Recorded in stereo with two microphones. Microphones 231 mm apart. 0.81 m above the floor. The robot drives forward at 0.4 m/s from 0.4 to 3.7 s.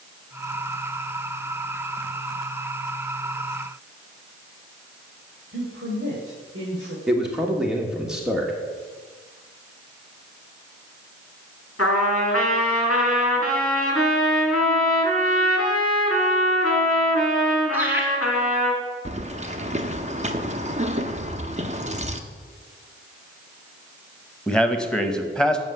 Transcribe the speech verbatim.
It was probably in it from the start. We have experience of past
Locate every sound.
5.5 s a man speaking: 60° right (ahead or behind), 3.5 m
7.1 s a man speaking: 5° right (ahead or behind), 1.2 m
11.8 s a trumpet: 75° left (ahead or behind), 2.5 m
17.7 s laughter: 10° right (ahead or behind), 0.7 m
19.1 s keys jangling: 30° right (ahead or behind), 0.7 m
24.5 s a man speaking: 5° left (ahead or behind), 0.9 m